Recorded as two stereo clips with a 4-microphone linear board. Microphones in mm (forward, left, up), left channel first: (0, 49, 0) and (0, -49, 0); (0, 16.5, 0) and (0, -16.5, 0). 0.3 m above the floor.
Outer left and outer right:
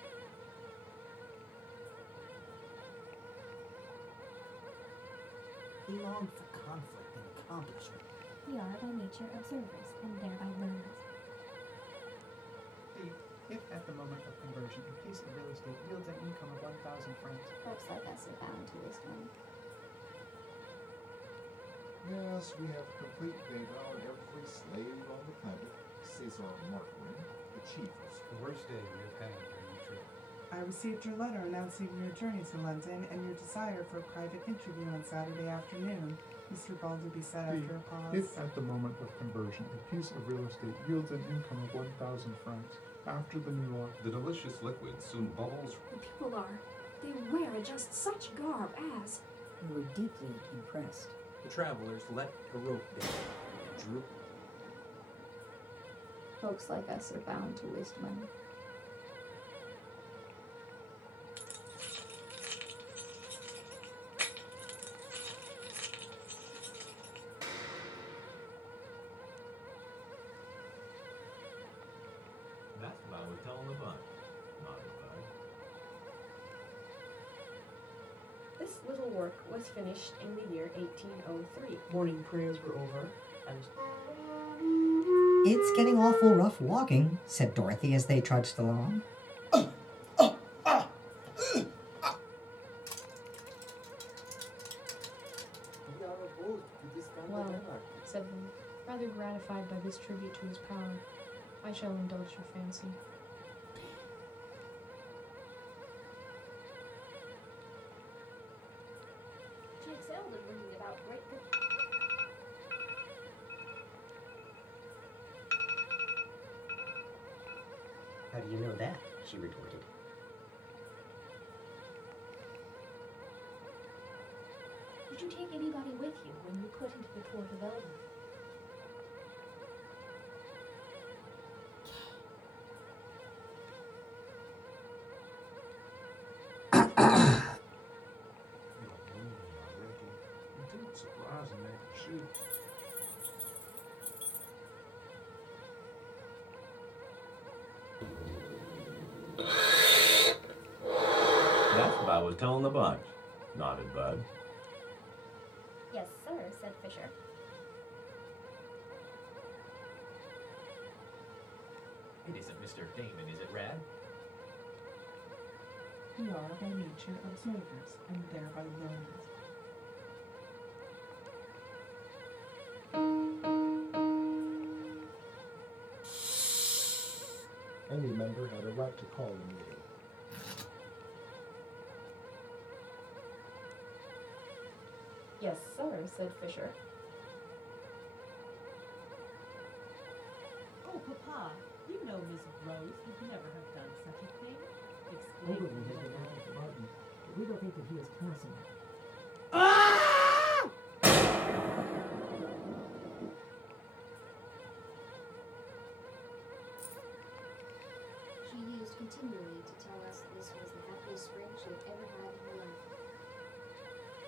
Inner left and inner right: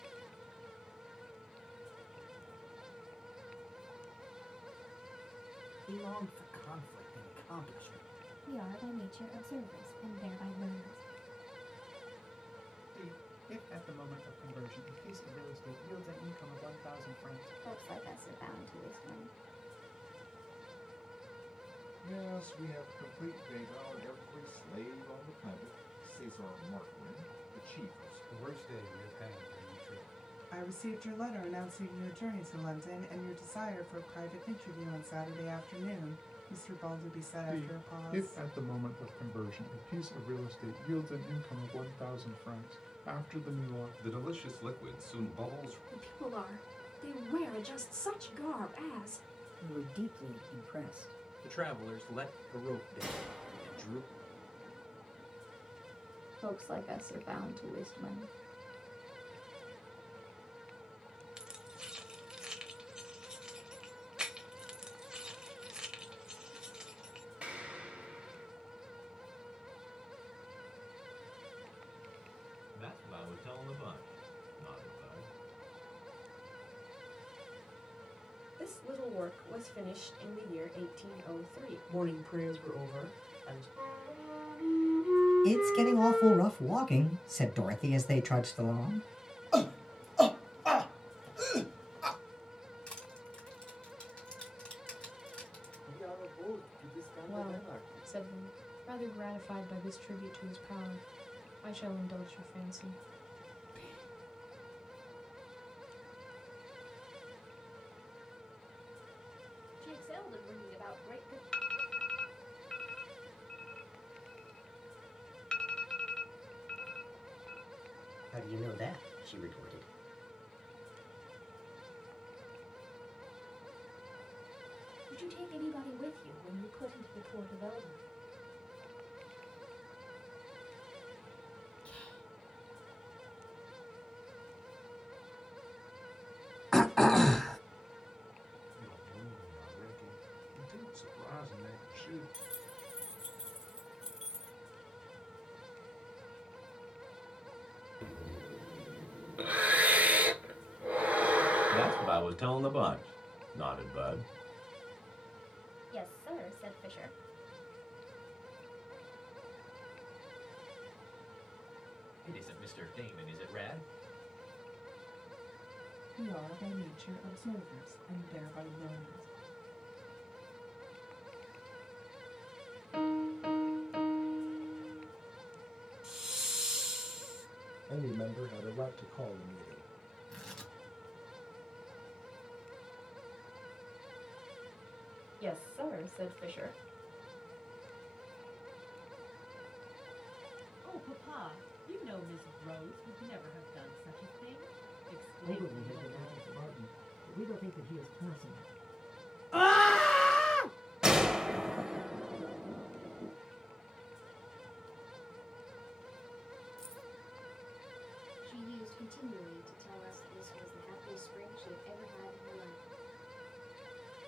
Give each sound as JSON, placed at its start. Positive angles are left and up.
{"t": 5.9, "sound": "a man speaking", "side_deg": 55, "distance_m": 1.4}
{"t": 8.5, "sound": "a woman speaking", "side_deg": 10, "distance_m": 2.5}
{"t": 12.9, "sound": "a man speaking", "side_deg": -5, "distance_m": 0.9}
{"t": 17.6, "sound": "a woman speaking", "side_deg": 55, "distance_m": 1.7}
{"t": 22.0, "sound": "a man speaking", "side_deg": 45, "distance_m": 2.0}
{"t": 28.3, "sound": "a man speaking", "side_deg": -5, "distance_m": 0.9}
{"t": 30.5, "sound": "a woman speaking", "side_deg": 20, "distance_m": 1.8}
{"t": 37.5, "sound": "a man speaking", "side_deg": -25, "distance_m": 1.1}
{"t": 44.0, "sound": "a man speaking", "side_deg": -25, "distance_m": 1.1}
{"t": 45.9, "sound": "a woman speaking", "side_deg": 20, "distance_m": 2.5}
{"t": 49.6, "sound": "a woman speaking", "side_deg": -40, "distance_m": 1.1}
{"t": 51.4, "sound": "a man speaking", "side_deg": 35, "distance_m": 1.1}
{"t": 53.0, "sound": "a gunshot", "side_deg": -5, "distance_m": 2.5}
{"t": 56.4, "sound": "a woman speaking", "side_deg": -40, "distance_m": 1.4}
{"t": 61.4, "sound": "keys jangling", "side_deg": -20, "distance_m": 0.6}
{"t": 67.4, "sound": "an explosion", "side_deg": -40, "distance_m": 1.6}
{"t": 72.8, "sound": "a man speaking", "side_deg": -25, "distance_m": 2.5}
{"t": 78.6, "sound": "a woman speaking", "side_deg": -10, "distance_m": 1.3}
{"t": 81.9, "sound": "a woman speaking", "side_deg": -15, "distance_m": 1.4}
{"t": 83.8, "sound": "a flute", "side_deg": -35, "distance_m": 1.8}
{"t": 85.4, "sound": "a man speaking", "side_deg": 0, "distance_m": 1.4}
{"t": 89.5, "sound": "a shout", "side_deg": 0, "distance_m": 1.0}
{"t": 92.9, "sound": "crushing", "side_deg": 35, "distance_m": 2.5}
{"t": 95.9, "sound": "a man speaking", "side_deg": 40, "distance_m": 1.5}
{"t": 97.3, "sound": "a woman speaking", "side_deg": -10, "distance_m": 1.2}
{"t": 103.8, "sound": "whispering", "side_deg": 30, "distance_m": 2.5}
{"t": 109.8, "sound": "a woman speaking", "side_deg": 35, "distance_m": 1.8}
{"t": 111.5, "sound": "an alarm", "side_deg": 30, "distance_m": 0.9}
{"t": 118.3, "sound": "a man speaking", "side_deg": -10, "distance_m": 1.3}
{"t": 125.1, "sound": "a woman speaking", "side_deg": -10, "distance_m": 2.5}
{"t": 131.8, "sound": "whispering", "side_deg": 35, "distance_m": 1.8}
{"t": 136.7, "sound": "throat clearing", "side_deg": 10, "distance_m": 0.5}
{"t": 138.8, "sound": "a man speaking", "side_deg": 25, "distance_m": 2.5}
{"t": 142.3, "sound": "keys jangling", "side_deg": -20, "distance_m": 1.0}
{"t": 148.0, "sound": "breathing", "side_deg": -60, "distance_m": 1.3}
{"t": 151.7, "sound": "a man speaking", "side_deg": -25, "distance_m": 1.2}
{"t": 155.9, "sound": "a woman speaking", "side_deg": 25, "distance_m": 1.1}
{"t": 162.2, "sound": "a man speaking", "side_deg": 25, "distance_m": 1.2}
{"t": 166.2, "sound": "a woman speaking", "side_deg": 10, "distance_m": 2.5}
{"t": 172.9, "sound": "a piano", "side_deg": -25, "distance_m": 1.1}
{"t": 176.0, "sound": "a hiss", "side_deg": -15, "distance_m": 1.0}
{"t": 177.9, "sound": "a man speaking", "side_deg": 15, "distance_m": 1.4}
{"t": 180.3, "sound": "tearing paper", "side_deg": 15, "distance_m": 1.6}
{"t": 185.4, "sound": "a woman speaking", "side_deg": -45, "distance_m": 1.5}
{"t": 190.8, "sound": "a woman speaking", "side_deg": -35, "distance_m": 2.0}
{"t": 195.4, "sound": "a man speaking", "side_deg": 30, "distance_m": 2.5}
{"t": 199.5, "sound": "a scream", "side_deg": 5, "distance_m": 1.6}
{"t": 201.0, "sound": "a gunshot", "side_deg": -20, "distance_m": 0.6}
{"t": 206.8, "sound": "keys jangling", "side_deg": 20, "distance_m": 0.8}
{"t": 208.4, "sound": "a woman speaking", "side_deg": 35, "distance_m": 2.5}